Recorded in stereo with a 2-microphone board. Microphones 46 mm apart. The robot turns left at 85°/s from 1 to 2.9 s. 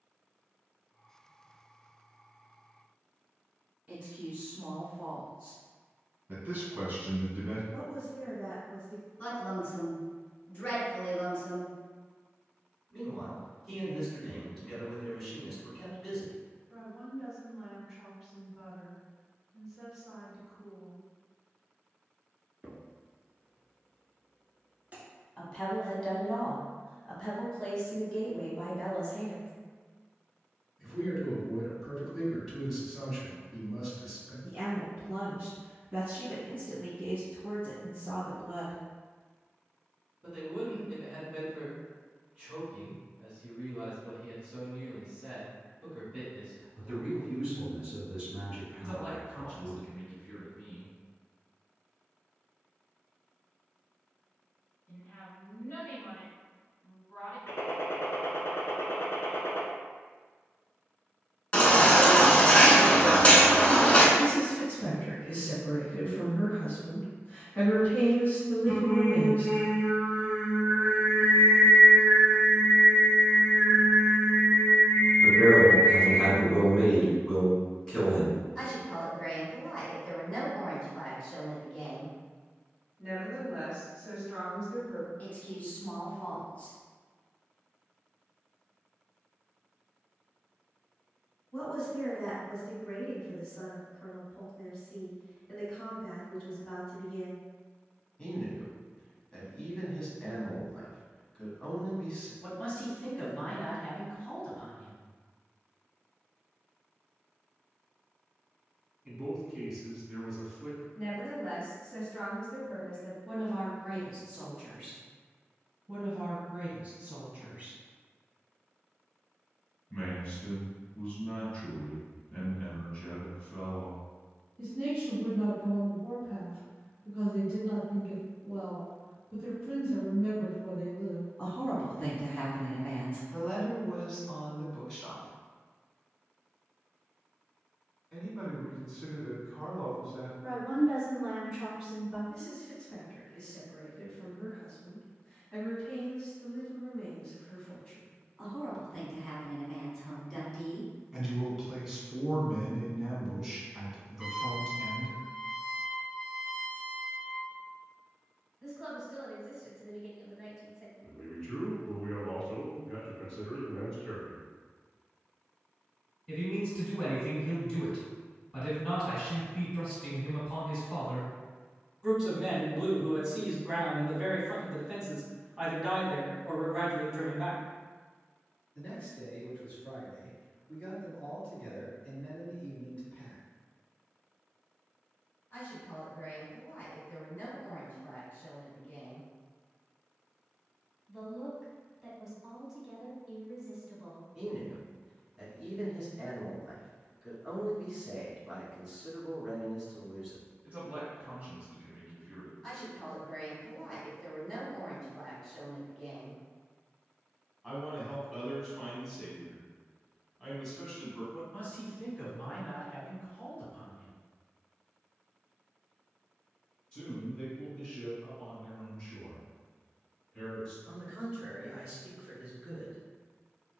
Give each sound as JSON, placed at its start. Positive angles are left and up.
{"t": 3.9, "sound": "a woman speaking", "side_deg": -25, "distance_m": 1.6}
{"t": 6.3, "sound": "a man speaking", "side_deg": -40, "distance_m": 1.7}
{"t": 7.7, "sound": "a woman speaking", "side_deg": -40, "distance_m": 1.4}
{"t": 9.2, "sound": "a woman speaking", "side_deg": 30, "distance_m": 1.7}
{"t": 12.9, "sound": "a man speaking", "side_deg": 5, "distance_m": 1.8}
{"t": 16.7, "sound": "a woman speaking", "side_deg": 5, "distance_m": 1.4}
{"t": 22.6, "sound": "a crack", "side_deg": -30, "distance_m": 0.7}
{"t": 25.4, "sound": "a woman speaking", "side_deg": 20, "distance_m": 1.0}
{"t": 30.8, "sound": "a man speaking", "side_deg": 0, "distance_m": 1.4}
{"t": 34.4, "sound": "a woman speaking", "side_deg": -45, "distance_m": 1.7}
{"t": 40.2, "sound": "a man speaking", "side_deg": -20, "distance_m": 1.6}
{"t": 46.8, "sound": "a man speaking", "side_deg": -20, "distance_m": 1.7}
{"t": 48.8, "sound": "a man speaking", "side_deg": 25, "distance_m": 1.9}
{"t": 54.9, "sound": "a woman speaking", "side_deg": 50, "distance_m": 1.7}
{"t": 57.5, "sound": "a gunshot", "side_deg": 70, "distance_m": 0.5}
{"t": 61.5, "sound": "a baby crying", "side_deg": 25, "distance_m": 0.6}
{"t": 64.2, "sound": "a woman speaking", "side_deg": 35, "distance_m": 1.4}
{"t": 68.7, "sound": "singing", "side_deg": -15, "distance_m": 1.4}
{"t": 75.2, "sound": "a man speaking", "side_deg": 10, "distance_m": 1.5}
{"t": 78.5, "sound": "a woman speaking", "side_deg": 15, "distance_m": 1.5}
{"t": 83.0, "sound": "a woman speaking", "side_deg": -5, "distance_m": 1.6}
{"t": 85.2, "sound": "a woman speaking", "side_deg": 35, "distance_m": 1.3}
{"t": 91.5, "sound": "a woman speaking", "side_deg": 20, "distance_m": 1.9}
{"t": 98.2, "sound": "a man speaking", "side_deg": 20, "distance_m": 1.0}
{"t": 102.4, "sound": "a man speaking", "side_deg": 25, "distance_m": 1.2}
{"t": 109.0, "sound": "a man speaking", "side_deg": -5, "distance_m": 1.3}
{"t": 111.0, "sound": "a woman speaking", "side_deg": 20, "distance_m": 1.2}
{"t": 113.2, "sound": "a woman speaking", "side_deg": -5, "distance_m": 1.4}
{"t": 115.9, "sound": "a woman speaking", "side_deg": -30, "distance_m": 1.2}
{"t": 119.9, "sound": "a man speaking", "side_deg": 20, "distance_m": 1.5}
{"t": 124.6, "sound": "a woman speaking", "side_deg": -5, "distance_m": 1.7}
{"t": 131.4, "sound": "a woman speaking", "side_deg": 30, "distance_m": 1.2}
{"t": 133.3, "sound": "a woman speaking", "side_deg": 10, "distance_m": 1.9}
{"t": 138.1, "sound": "a man speaking", "side_deg": 5, "distance_m": 1.7}
{"t": 140.4, "sound": "a woman speaking", "side_deg": -10, "distance_m": 1.8}
{"t": 142.3, "sound": "a woman speaking", "side_deg": 15, "distance_m": 1.0}
{"t": 148.4, "sound": "a woman speaking", "side_deg": 5, "distance_m": 1.3}
{"t": 151.1, "sound": "a man speaking", "side_deg": -5, "distance_m": 1.3}
{"t": 154.2, "sound": "a trumpet", "side_deg": -10, "distance_m": 0.9}
{"t": 158.6, "sound": "a woman speaking", "side_deg": -10, "distance_m": 1.1}
{"t": 161.0, "sound": "a man speaking", "side_deg": 15, "distance_m": 1.2}
{"t": 166.3, "sound": "a man speaking", "side_deg": 20, "distance_m": 1.9}
{"t": 172.0, "sound": "a man speaking", "side_deg": -10, "distance_m": 1.0}
{"t": 178.8, "sound": "a man speaking", "side_deg": 25, "distance_m": 1.4}
{"t": 185.5, "sound": "a woman speaking", "side_deg": 50, "distance_m": 1.8}
{"t": 191.1, "sound": "a woman speaking", "side_deg": -10, "distance_m": 1.0}
{"t": 194.3, "sound": "a man speaking", "side_deg": -15, "distance_m": 1.7}
{"t": 200.6, "sound": "a man speaking", "side_deg": -20, "distance_m": 1.3}
{"t": 202.6, "sound": "a woman speaking", "side_deg": 10, "distance_m": 1.0}
{"t": 207.6, "sound": "a man speaking", "side_deg": 5, "distance_m": 1.1}
{"t": 211.3, "sound": "a man speaking", "side_deg": 35, "distance_m": 1.6}
{"t": 216.9, "sound": "a man speaking", "side_deg": 15, "distance_m": 1.7}
{"t": 220.9, "sound": "a man speaking", "side_deg": -20, "distance_m": 1.3}